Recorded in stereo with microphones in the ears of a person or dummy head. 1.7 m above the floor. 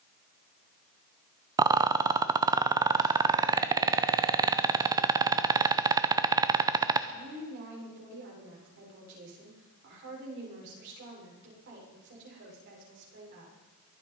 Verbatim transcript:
Meanwhile, avoiding objects that will chase you are harder numerous or strong enough to fight when such a host as will spring up.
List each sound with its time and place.
1.6 s a rattle: 20° right (ahead or behind), 0.7 m
7.1 s a woman speaking: 65° right (ahead or behind), 7 m